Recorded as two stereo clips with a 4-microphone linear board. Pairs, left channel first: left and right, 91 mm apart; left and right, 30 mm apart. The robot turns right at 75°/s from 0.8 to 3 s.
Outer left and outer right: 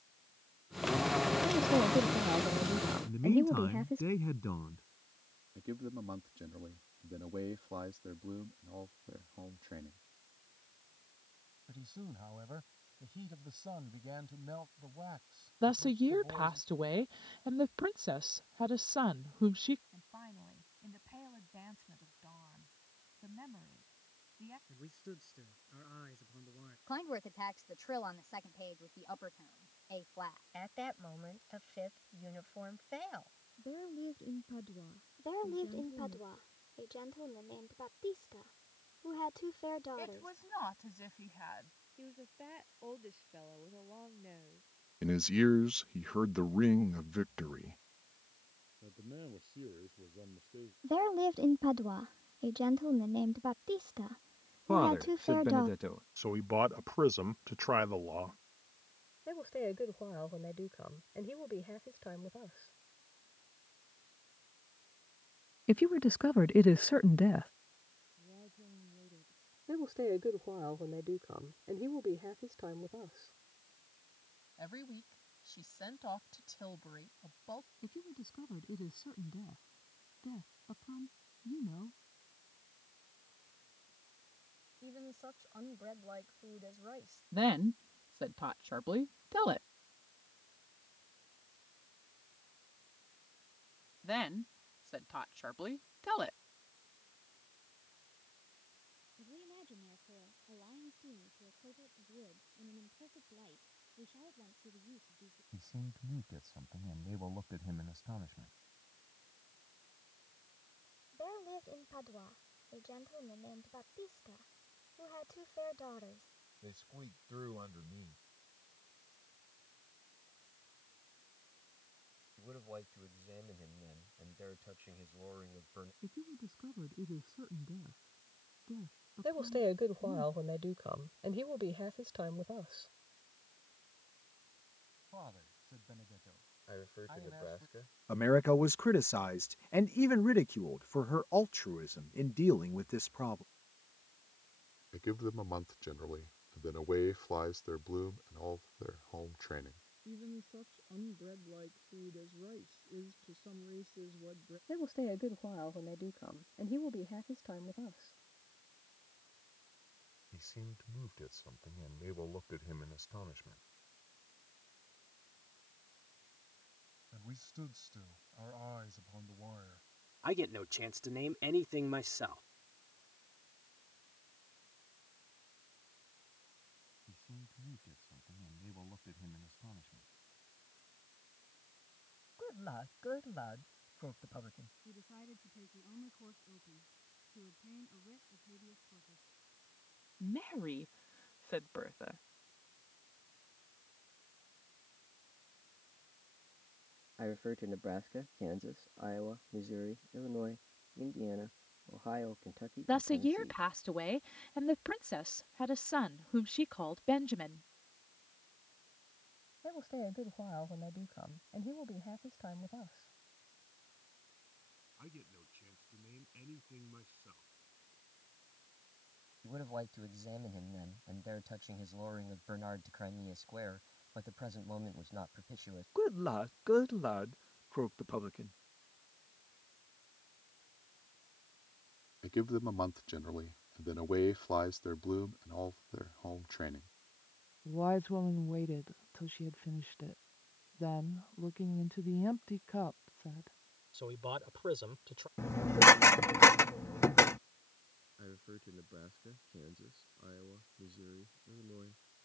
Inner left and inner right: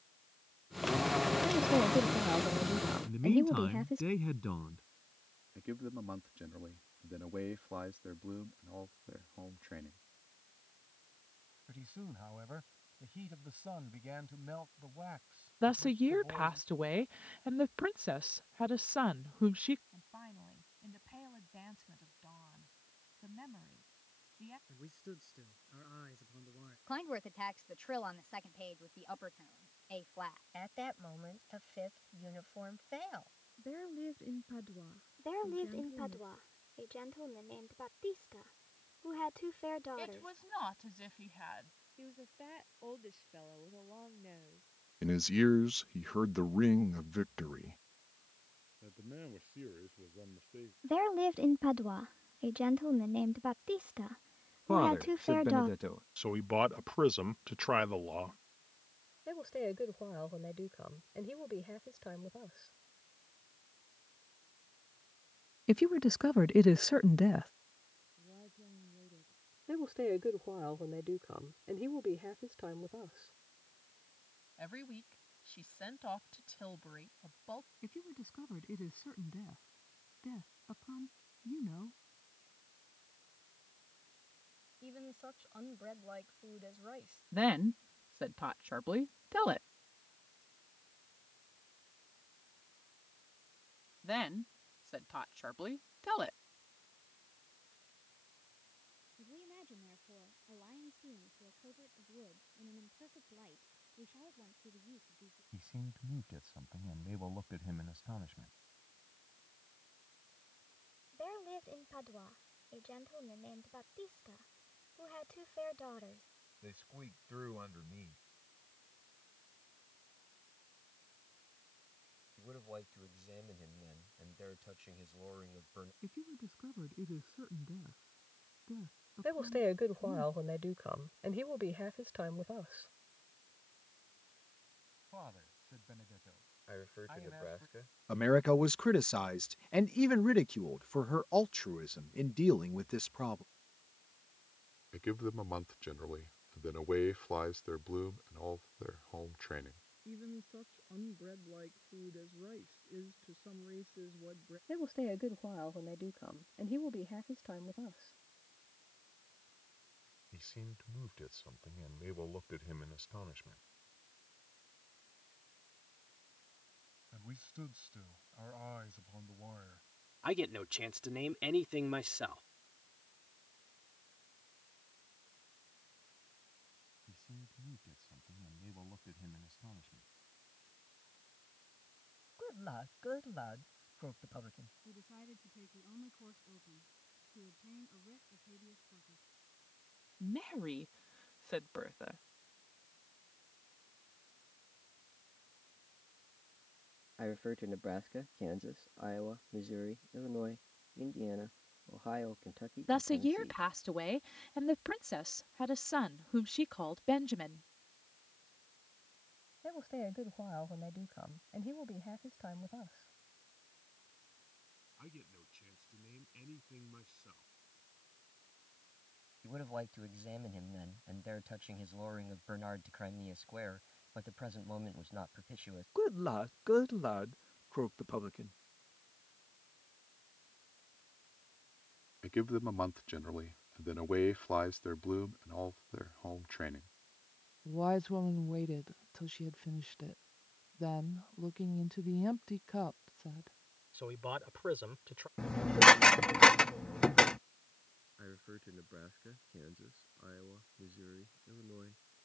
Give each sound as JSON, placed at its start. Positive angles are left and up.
{"t": 1.4, "sound": "a woman speaking", "azimuth_deg": -145}
{"t": 3.0, "sound": "a man speaking", "side_deg": 30}
{"t": 5.5, "sound": "a man speaking", "side_deg": -65}
{"t": 11.7, "sound": "a man speaking", "side_deg": -60}
{"t": 15.6, "sound": "a woman speaking", "side_deg": -55}
{"t": 19.9, "sound": "a woman speaking", "side_deg": -25}
{"t": 24.7, "sound": "a man speaking", "side_deg": 0}
{"t": 26.9, "sound": "a woman speaking", "side_deg": 40}
{"t": 30.5, "sound": "a woman speaking", "side_deg": -5}
{"t": 33.6, "sound": "a woman speaking", "side_deg": 60}
{"t": 35.2, "sound": "a woman speaking", "side_deg": 55}
{"t": 40.0, "sound": "a woman speaking", "side_deg": 30}
{"t": 42.0, "sound": "a woman speaking", "side_deg": -15}
{"t": 45.0, "sound": "a man speaking", "side_deg": -10}
{"t": 48.8, "sound": "a man speaking", "side_deg": -60}
{"t": 50.8, "sound": "a woman speaking", "side_deg": -50}
{"t": 54.7, "sound": "a man speaking", "side_deg": -5}
{"t": 56.2, "sound": "a man speaking", "side_deg": -35}
{"t": 59.3, "sound": "a woman speaking", "side_deg": 20}
{"t": 65.7, "sound": "a woman speaking", "side_deg": 15}
{"t": 68.2, "sound": "a woman speaking", "side_deg": -75}
{"t": 69.7, "sound": "a woman speaking", "side_deg": -45}
{"t": 74.6, "sound": "a woman speaking", "side_deg": 45}
{"t": 77.8, "sound": "a woman speaking", "side_deg": 65}
{"t": 84.8, "sound": "a woman speaking", "side_deg": -40}
{"t": 87.3, "sound": "a woman speaking", "side_deg": -65}
{"t": 94.0, "sound": "a woman speaking", "side_deg": 0}
{"t": 99.2, "sound": "a woman speaking", "side_deg": -70}
{"t": 105.5, "sound": "a man speaking", "side_deg": -45}
{"t": 111.1, "sound": "a woman speaking", "side_deg": 45}
{"t": 116.6, "sound": "a man speaking", "side_deg": -65}
{"t": 122.4, "sound": "a man speaking", "side_deg": -20}
{"t": 126.0, "sound": "a woman speaking", "side_deg": -50}
{"t": 129.2, "sound": "a woman speaking", "side_deg": -70}
{"t": 135.1, "sound": "a man speaking", "side_deg": -60}
{"t": 136.7, "sound": "a man speaking", "side_deg": 55}
{"t": 138.1, "sound": "a man speaking", "side_deg": 25}
{"t": 144.9, "sound": "a man speaking", "side_deg": 45}
{"t": 150.1, "sound": "a woman speaking", "side_deg": -65}
{"t": 154.7, "sound": "a woman speaking", "side_deg": 45}
{"t": 160.3, "sound": "a man speaking", "side_deg": 35}
{"t": 167.1, "sound": "a man speaking", "side_deg": -50}
{"t": 170.2, "sound": "a man speaking", "side_deg": -35}
{"t": 177.1, "sound": "a man speaking", "side_deg": 20}
{"t": 182.4, "sound": "a man speaking", "side_deg": 20}
{"t": 184.8, "sound": "a woman speaking", "side_deg": 20}
{"t": 190.2, "sound": "a woman speaking", "side_deg": 20}
{"t": 197.2, "sound": "a man speaking", "side_deg": -40}
{"t": 202.9, "sound": "a woman speaking", "side_deg": 15}
{"t": 209.6, "sound": "a woman speaking", "side_deg": 45}
{"t": 215.0, "sound": "a man speaking", "side_deg": -20}
{"t": 219.4, "sound": "a man speaking", "side_deg": -45}
{"t": 225.9, "sound": "a man speaking", "side_deg": -5}
{"t": 232.2, "sound": "a man speaking", "side_deg": 60}
{"t": 237.7, "sound": "a woman speaking", "side_deg": 20}
{"t": 243.9, "sound": "a man speaking", "side_deg": -75}
{"t": 245.4, "sound": "dishes clattering", "side_deg": 30}
{"t": 248.2, "sound": "a man speaking", "side_deg": -70}